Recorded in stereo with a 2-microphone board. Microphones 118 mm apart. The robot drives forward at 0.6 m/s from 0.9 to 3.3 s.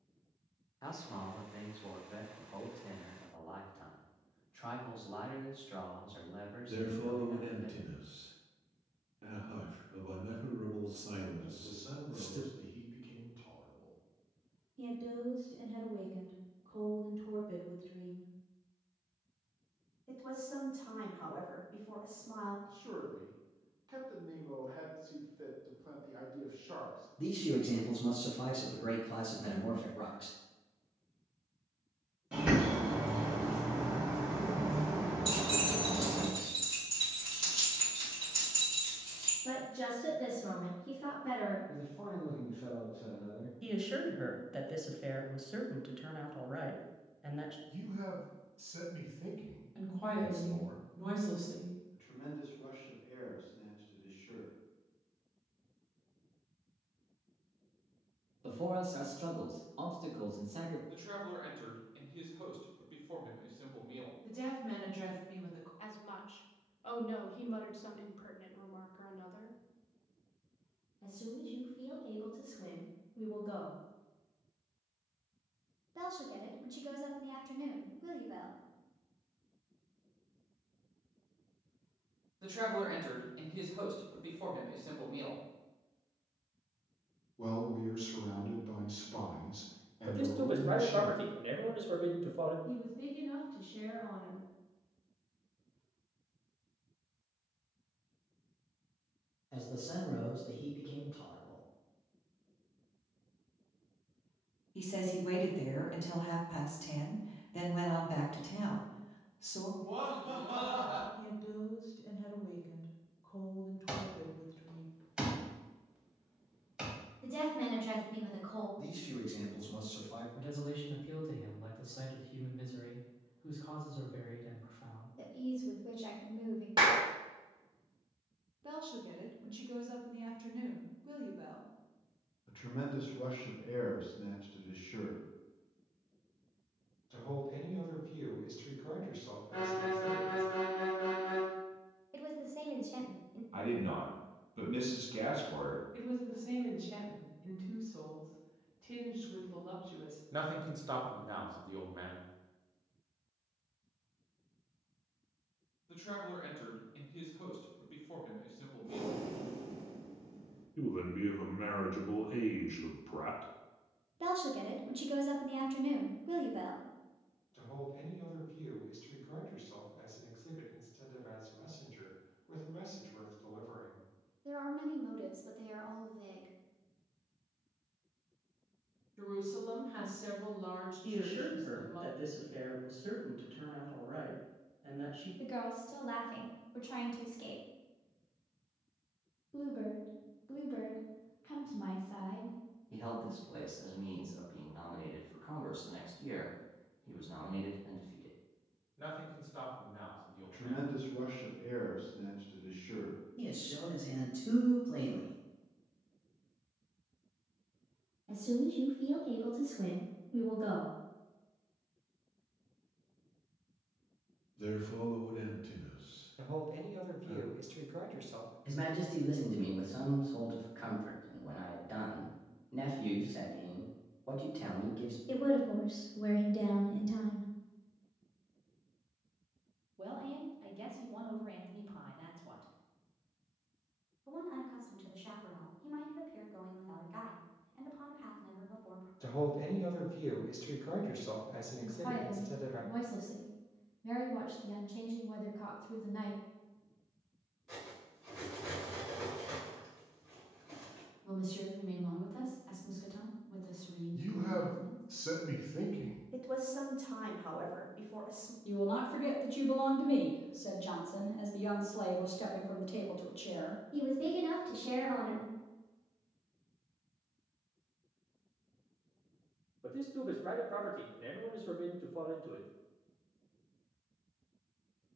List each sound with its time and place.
0.8 s a man speaking: 35° left (ahead or behind), 0.6 m; by 7.7 s 10° left (ahead or behind), 2.0 m
6.7 s a man speaking: 75° right (ahead or behind), 0.6 m
11.4 s a man speaking: 15° right (ahead or behind), 1.4 m
14.8 s a woman speaking: 85° right, 0.7 m
20.1 s a woman speaking: 15° left (ahead or behind), 1.9 m
22.6 s a man speaking: 35° right (ahead or behind), 1.1 m
27.2 s a man speaking: 55° left (ahead or behind), 0.6 m
32.3 s a bird: 10° right (ahead or behind), 1.4 m
35.2 s keys jangling: 50° left (ahead or behind), 1.9 m
39.4 s a woman speaking: 25° left (ahead or behind), 1.9 m
41.7 s a man speaking: 15° left (ahead or behind), 0.7 m
43.6 s a woman speaking: 5° right (ahead or behind), 0.5 m
47.7 s a man speaking: 70° right (ahead or behind), 1.0 m
49.8 s a woman speaking: 5° left (ahead or behind), 1.8 m
51.9 s a man speaking: 75° left (ahead or behind), 1.5 m
58.4 s a man speaking: 65° right (ahead or behind), 0.8 m
60.9 s a man speaking: 50° right (ahead or behind), 0.7 m
64.2 s a woman speaking: 5° right (ahead or behind), 1.2 m
65.8 s a woman speaking: 65° left (ahead or behind), 0.5 m
71.0 s a woman speaking: 40° left (ahead or behind), 0.8 m
76.0 s a woman speaking: 30° right (ahead or behind), 0.7 m
82.4 s a man speaking: 35° right (ahead or behind), 1.0 m
87.4 s a man speaking: 50° left (ahead or behind), 1.5 m
90.1 s a man speaking: 60° right (ahead or behind), 0.6 m
92.7 s a woman speaking: 25° left (ahead or behind), 1.4 m
99.5 s a man speaking: 25° left (ahead or behind), 0.8 m
104.8 s a woman speaking: 70° left (ahead or behind), 0.8 m
109.8 s laughter: 60° right (ahead or behind), 0.7 m
111.2 s a woman speaking: 30° left (ahead or behind), 0.6 m
113.9 s an alarm clock: 5° right (ahead or behind), 0.7 m
117.2 s a woman speaking: 20° right (ahead or behind), 1.3 m
118.8 s a man speaking: 25° left (ahead or behind), 1.8 m
120.3 s a man speaking: 50° left (ahead or behind), 1.4 m
125.2 s a woman speaking: 50° left (ahead or behind), 2.0 m
126.8 s a clap: 40° right (ahead or behind), 0.9 m
128.6 s a woman speaking: 45° right (ahead or behind), 0.6 m
132.5 s a man speaking: 50° left (ahead or behind), 0.7 m
137.1 s a man speaking: 40° left (ahead or behind), 1.7 m
139.5 s a violin: 45° left (ahead or behind), 1.0 m
142.1 s a woman speaking: 25° right (ahead or behind), 0.6 m
143.5 s a man speaking: 70° right (ahead or behind), 1.0 m
145.9 s a woman speaking: 15° right (ahead or behind), 1.4 m
150.3 s a man speaking: 35° right (ahead or behind), 0.5 m
155.9 s a man speaking: 60° left (ahead or behind), 0.8 m
158.8 s breathing: 50° right (ahead or behind), 0.7 m
160.8 s a man speaking: 75° left (ahead or behind), 0.7 m
164.2 s a woman speaking: 55° right (ahead or behind), 0.5 m
167.5 s a man speaking: 70° left (ahead or behind), 1.3 m
174.4 s a woman speaking: 45° right (ahead or behind), 0.6 m
179.2 s a woman speaking: 15° right (ahead or behind), 1.9 m
181.0 s a woman speaking: 60° right (ahead or behind), 0.9 m
185.4 s a woman speaking: 35° left (ahead or behind), 0.7 m
189.5 s a woman speaking: 20° left (ahead or behind), 0.6 m
192.9 s a man speaking: 10° left (ahead or behind), 1.9 m
199.0 s a man speaking: centre (ahead or behind), 1.6 m
200.4 s a man speaking: 30° left (ahead or behind), 1.0 m
203.4 s a man speaking: 15° left (ahead or behind), 0.7 m
208.3 s a woman speaking: 60° right (ahead or behind), 0.9 m
214.6 s a man speaking: 50° left (ahead or behind), 1.3 m
216.4 s a man speaking: 80° right, 0.6 m
218.7 s a man speaking: 15° left (ahead or behind), 1.8 m
225.3 s a woman speaking: 35° left (ahead or behind), 0.6 m
230.0 s a woman speaking: 55° right (ahead or behind), 0.6 m
234.3 s a woman speaking: 10° right (ahead or behind), 1.2 m
239.2 s a man speaking: 35° left (ahead or behind), 1.2 m
241.8 s a woman speaking: 30° left (ahead or behind), 0.8 m
247.7 s cutlery clinking: centre (ahead or behind), 2.0 m
251.2 s a woman speaking: centre (ahead or behind), 2.0 m
254.1 s a man speaking: 5° right (ahead or behind), 0.6 m
256.3 s a woman speaking: 10° right (ahead or behind), 0.7 m
258.6 s a woman speaking: 60° left (ahead or behind), 0.7 m
263.9 s a woman speaking: 10° right (ahead or behind), 1.0 m
269.8 s a man speaking: 15° right (ahead or behind), 1.9 m